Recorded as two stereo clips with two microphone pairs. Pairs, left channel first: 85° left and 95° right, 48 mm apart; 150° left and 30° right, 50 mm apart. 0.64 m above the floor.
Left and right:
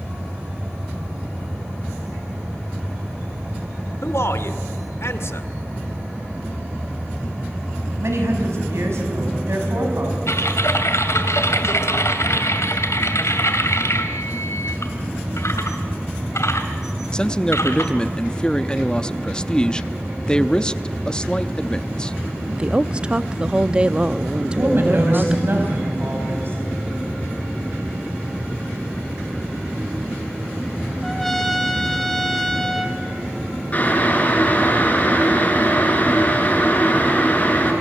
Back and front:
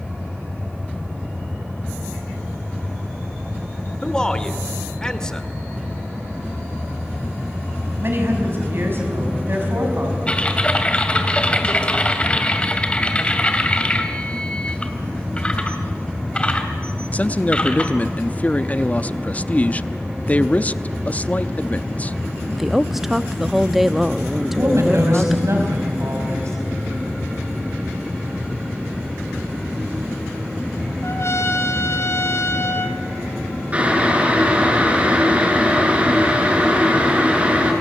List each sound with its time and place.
4.0 s a man speaking: 75° left, 1.8 m
8.0 s a woman speaking: 75° right, 6 m
10.3 s typing on a keyboard: 80° left, 2 m
17.1 s a man speaking: 140° left, 0.7 m
22.5 s a woman speaking: 115° right, 0.5 m
24.5 s a woman speaking: 50° right, 3.5 m
31.0 s a trumpet: 170° left, 3 m
33.7 s boiling: 35° left, 4 m